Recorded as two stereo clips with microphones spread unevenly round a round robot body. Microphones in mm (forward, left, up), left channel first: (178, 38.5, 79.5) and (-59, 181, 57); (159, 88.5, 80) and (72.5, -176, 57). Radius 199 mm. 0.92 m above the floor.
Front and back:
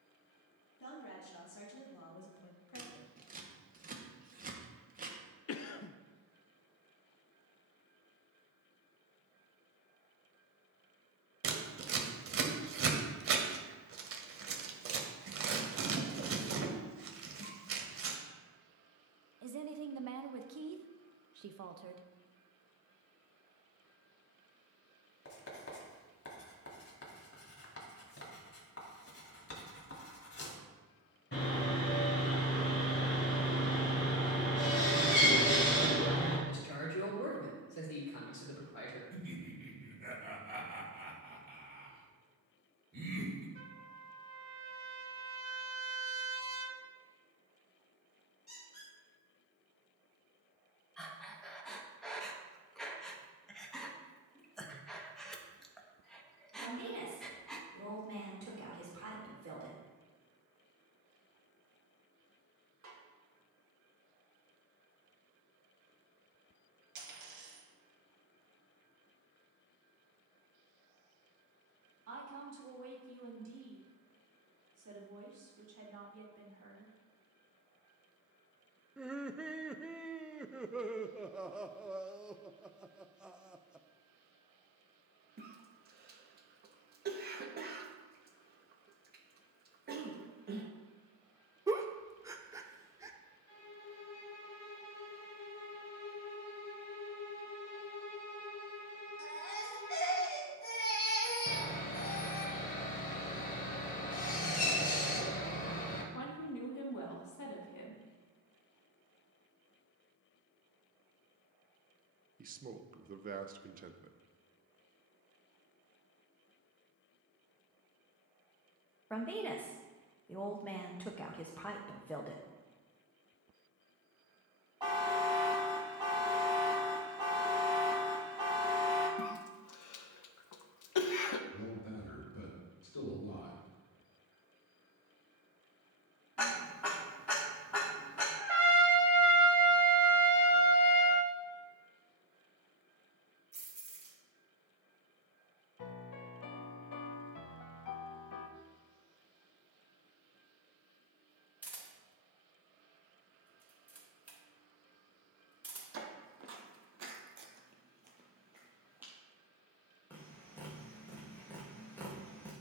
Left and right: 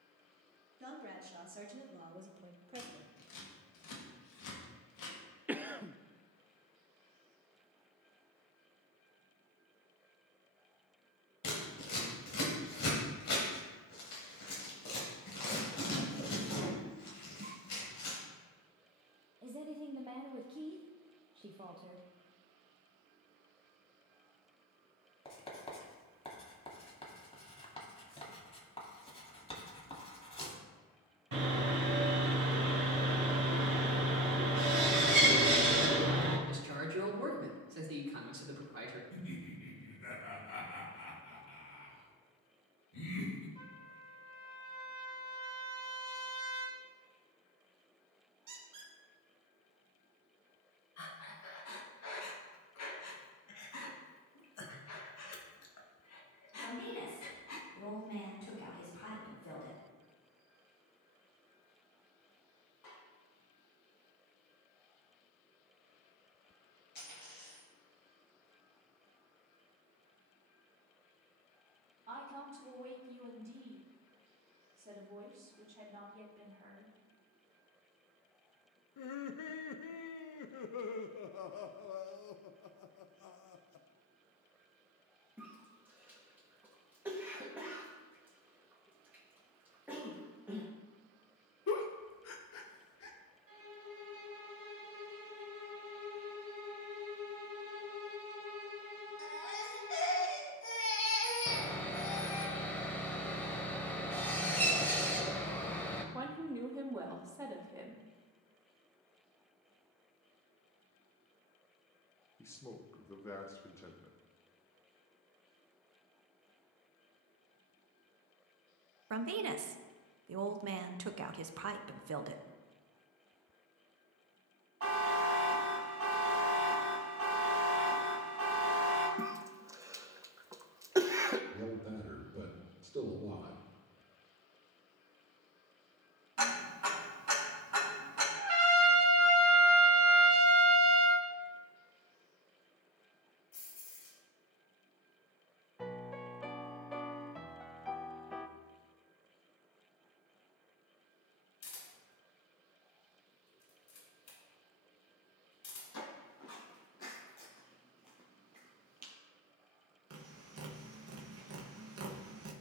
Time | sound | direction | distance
0.8 | a woman speaking | 50° right | 2 m
2.8 | scissors | 90° left | 1.3 m
5.5 | a cough | 30° right | 0.5 m
11.4 | scissors | 110° left | 1.2 m
17.4 | a cough | 60° right | 1.4 m
19.4 | a woman speaking | straight behind | 0.5 m
25.2 | writing | 5° left | 2.0 m
31.3 | sawing | 95° right | 3.5 m
36.5 | a man speaking | 70° right | 3 m
39.1 | laughter | 95° left | 3.5 m
43.5 | a trumpet | 145° left | 1.0 m
48.5 | a squeak | 100° right | 1.8 m
51.0 | breathing | 60° left | 1.3 m
56.6 | a woman speaking | 120° left | 3 m
62.8 | a snare drum | 105° left | 3.5 m
67.0 | a dropped coin | 135° left | 3 m
72.1 | a woman speaking | 175° right | 2 m
79.0 | laughter | 65° left | 0.6 m
85.4 | a cough | 175° left | 1.1 m
91.7 | a giggle | 70° left | 0.6 m
93.5 | a violin | 90° right | 1.6 m
99.2 | a baby crying | 25° left | 1.3 m
101.5 | sawing | straight ahead | 0.8 m
106.1 | a woman speaking | 30° right | 1.9 m
112.4 | a man speaking | 155° left | 0.6 m
119.1 | a woman speaking | 120° right | 0.6 m
124.8 | a buzzer | 140° right | 1.4 m
129.2 | a cough | 30° right | 0.7 m
131.5 | a man speaking | 45° right | 3.5 m
136.4 | ticking | 120° right | 2.5 m
138.4 | a trumpet | 120° right | 0.7 m
143.5 | keys jangling | 95° left | 3.5 m
145.8 | a piano | 15° right | 0.7 m
151.6 | a camera shutter | 65° left | 3 m
155.9 | footsteps | 115° left | 1.6 m
160.1 | tapping | 115° right | 1.2 m